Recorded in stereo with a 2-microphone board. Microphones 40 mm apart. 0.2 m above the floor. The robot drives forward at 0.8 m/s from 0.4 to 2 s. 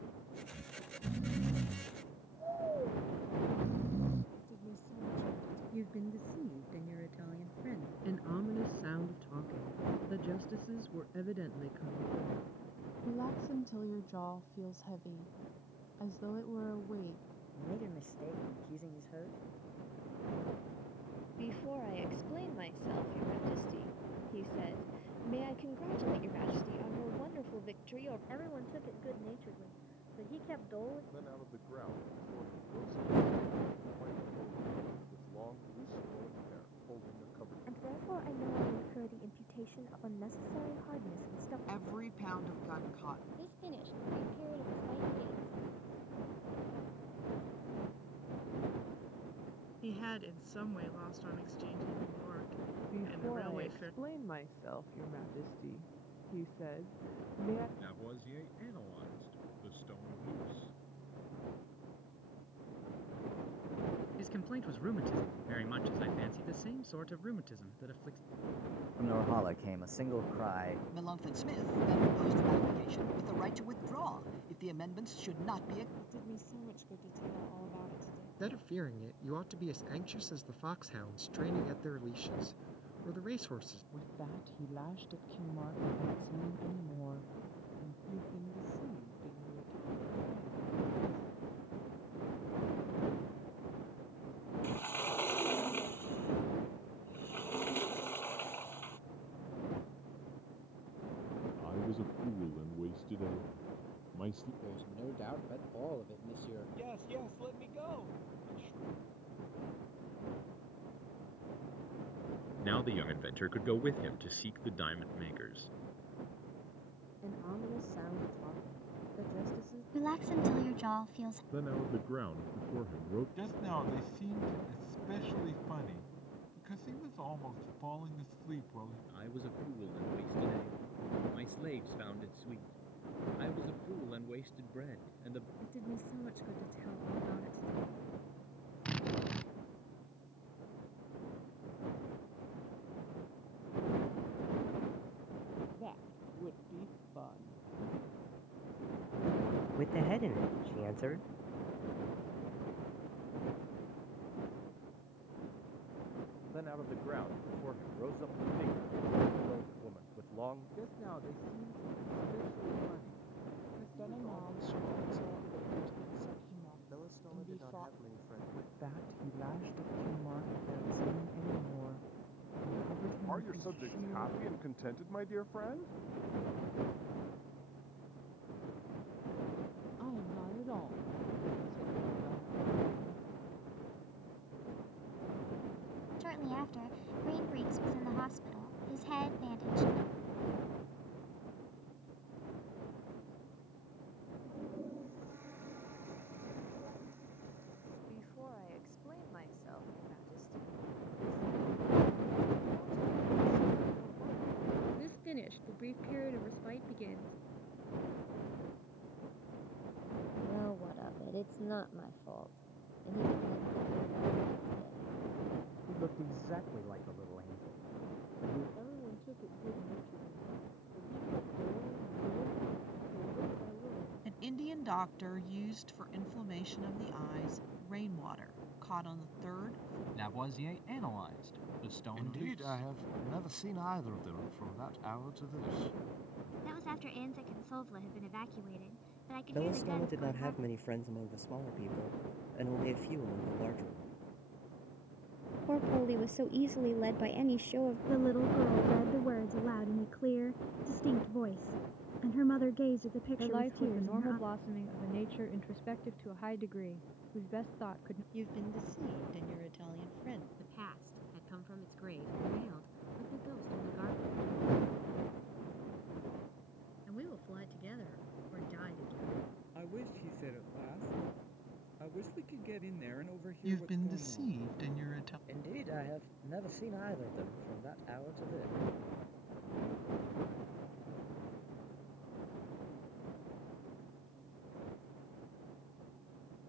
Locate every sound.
0.5 s snoring: 75° right (ahead or behind); by 4.2 s 65° right (ahead or behind)
4.3 s a woman speaking: 80° left
5.7 s a woman speaking: 55° right (ahead or behind)
8.1 s a woman speaking: 40° right (ahead or behind)
13.1 s a woman speaking: 75° left (ahead or behind)
17.6 s a man speaking: 30° left (ahead or behind)
21.4 s a woman speaking: 30° left (ahead or behind)
28.3 s a woman speaking: 40° left (ahead or behind)
31.1 s a man speaking: 30° left (ahead or behind)
37.7 s a woman speaking: 50° left (ahead or behind)
41.7 s a woman speaking: 30° left (ahead or behind)
43.4 s a woman speaking: 45° right (ahead or behind)
49.8 s a woman speaking: 5° left (ahead or behind)
52.9 s a woman speaking: 85° left
57.8 s a man speaking: 45° left (ahead or behind)
64.2 s a man speaking: 30° left (ahead or behind)
69.0 s a man speaking: 80° right
70.9 s a man speaking: 10° right (ahead or behind)
76.0 s a woman speaking: 70° left (ahead or behind)
78.4 s a man speaking: 20° right (ahead or behind)
83.9 s a woman speaking: 40° left (ahead or behind)
88.1 s a woman speaking: centre (ahead or behind)
94.6 s a sliding door: 65° left (ahead or behind)
101.6 s a man speaking: 15° right (ahead or behind)
104.6 s a man speaking: 45° left (ahead or behind)
106.8 s a man speaking: 30° right (ahead or behind)
112.6 s a man speaking: 45° left (ahead or behind)
117.2 s a woman speaking: 80° right
119.9 s a woman speaking: 25° right (ahead or behind)
121.5 s a man speaking: 45° right (ahead or behind)
123.4 s a man speaking: 15° left (ahead or behind)
129.1 s a man speaking: 40° right (ahead or behind)
135.6 s a woman speaking: 55° left (ahead or behind)
138.8 s a drill: 25° left (ahead or behind)
145.7 s a woman speaking: 20° right (ahead or behind)
149.8 s a man speaking: 25° left (ahead or behind)
156.5 s a man speaking: 60° right (ahead or behind)
160.8 s a man speaking: 35° left (ahead or behind)
164.0 s a woman speaking: 5° left (ahead or behind)
166.9 s a man speaking: 65° right (ahead or behind)
168.5 s a woman speaking: 45° right (ahead or behind)
173.3 s a man speaking: 40° left (ahead or behind)
180.0 s a woman speaking: 5° right (ahead or behind)
186.2 s a woman speaking: 15° right (ahead or behind)
194.4 s a toilet flushing: 60° right (ahead or behind)
198.1 s a woman speaking: 20° left (ahead or behind)
205.0 s a woman speaking: 45° left (ahead or behind)
210.5 s a woman speaking: 70° left (ahead or behind)
215.9 s a man speaking: 80° right
218.8 s a woman speaking: 40° left (ahead or behind)
224.2 s a woman speaking: 10° right (ahead or behind)
230.2 s a man speaking: 30° left (ahead or behind)
232.2 s a man speaking: 20° right (ahead or behind)
236.7 s a woman speaking: 20° left (ahead or behind)
239.5 s a man speaking: 65° left (ahead or behind)
245.7 s a woman speaking: 65° right (ahead or behind)
248.1 s a woman speaking: 60° left (ahead or behind)
253.4 s a woman speaking: 35° left (ahead or behind)
258.3 s a woman speaking: 25° right (ahead or behind)
260.6 s a woman speaking: 50° right (ahead or behind)
267.1 s a woman speaking: 40° left (ahead or behind)
269.8 s a man speaking: 65° right (ahead or behind)
273.6 s a woman speaking: 10° left (ahead or behind)
275.5 s a man speaking: 55° right (ahead or behind)